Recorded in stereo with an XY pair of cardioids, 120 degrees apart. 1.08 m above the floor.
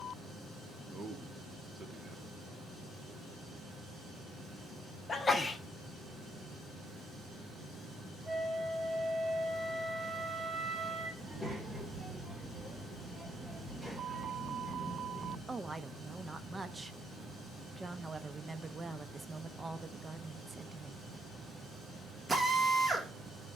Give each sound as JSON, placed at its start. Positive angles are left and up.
{"t": 0.9, "sound": "a man speaking", "azimuth_deg": -25, "distance_m": 0.9}
{"t": 5.1, "sound": "a sneeze", "azimuth_deg": 25, "distance_m": 0.8}
{"t": 8.3, "sound": "a flute", "azimuth_deg": -10, "distance_m": 2.0}
{"t": 11.2, "sound": "a child speaking", "azimuth_deg": 15, "distance_m": 3.5}
{"t": 15.5, "sound": "a woman speaking", "azimuth_deg": -15, "distance_m": 0.6}
{"t": 22.3, "sound": "a drill", "azimuth_deg": -15, "distance_m": 1.3}